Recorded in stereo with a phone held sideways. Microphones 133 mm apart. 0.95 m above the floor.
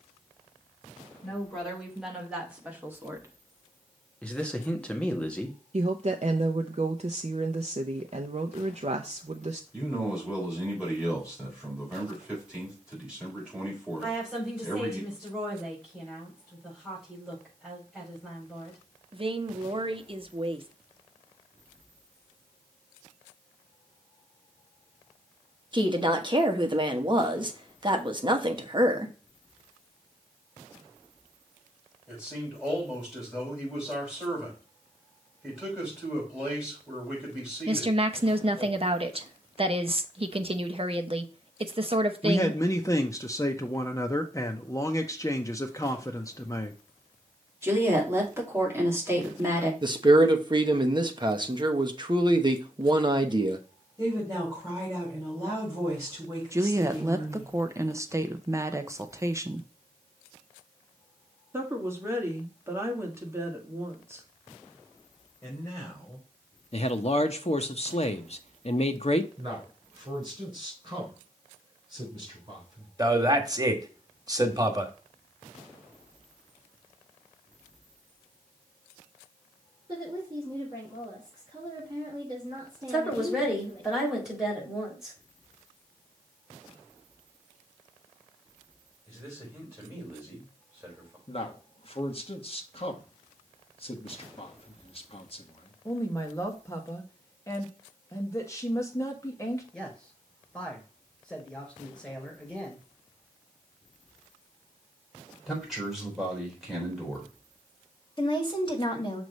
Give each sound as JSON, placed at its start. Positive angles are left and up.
{"t": 1.2, "sound": "a woman speaking", "side_deg": 5, "distance_m": 3.5}
{"t": 4.2, "sound": "a man speaking", "side_deg": 10, "distance_m": 1.4}
{"t": 5.7, "sound": "a woman speaking", "side_deg": -50, "distance_m": 0.5}
{"t": 9.7, "sound": "a man speaking", "side_deg": -5, "distance_m": 4.0}
{"t": 14.0, "sound": "a woman speaking", "side_deg": 0, "distance_m": 4.5}
{"t": 19.1, "sound": "a woman speaking", "side_deg": -40, "distance_m": 0.8}
{"t": 25.7, "sound": "a woman speaking", "side_deg": -35, "distance_m": 1.2}
{"t": 32.1, "sound": "a man speaking", "side_deg": -5, "distance_m": 4.5}
{"t": 37.7, "sound": "a woman speaking", "side_deg": -40, "distance_m": 0.8}
{"t": 42.2, "sound": "a man speaking", "side_deg": 25, "distance_m": 0.6}
{"t": 47.6, "sound": "a woman speaking", "side_deg": -20, "distance_m": 2.5}
{"t": 49.8, "sound": "a man speaking", "side_deg": -30, "distance_m": 0.9}
{"t": 54.0, "sound": "a woman speaking", "side_deg": -25, "distance_m": 4.0}
{"t": 56.5, "sound": "a woman speaking", "side_deg": -20, "distance_m": 0.5}
{"t": 61.5, "sound": "a woman speaking", "side_deg": -20, "distance_m": 1.8}
{"t": 65.4, "sound": "a man speaking", "side_deg": 10, "distance_m": 3.0}
{"t": 66.7, "sound": "a man speaking", "side_deg": 45, "distance_m": 0.6}
{"t": 69.4, "sound": "a man speaking", "side_deg": -30, "distance_m": 3.5}
{"t": 73.0, "sound": "a man speaking", "side_deg": -25, "distance_m": 1.1}
{"t": 79.9, "sound": "a woman speaking", "side_deg": -30, "distance_m": 3.5}
{"t": 82.9, "sound": "a woman speaking", "side_deg": 0, "distance_m": 3.5}
{"t": 89.1, "sound": "a man speaking", "side_deg": -20, "distance_m": 4.5}
{"t": 91.3, "sound": "a man speaking", "side_deg": 45, "distance_m": 1.3}
{"t": 95.8, "sound": "a woman speaking", "side_deg": 20, "distance_m": 1.6}
{"t": 99.7, "sound": "a man speaking", "side_deg": 5, "distance_m": 4.5}
{"t": 105.5, "sound": "a man speaking", "side_deg": 0, "distance_m": 4.0}
{"t": 108.2, "sound": "a woman speaking", "side_deg": 30, "distance_m": 2.0}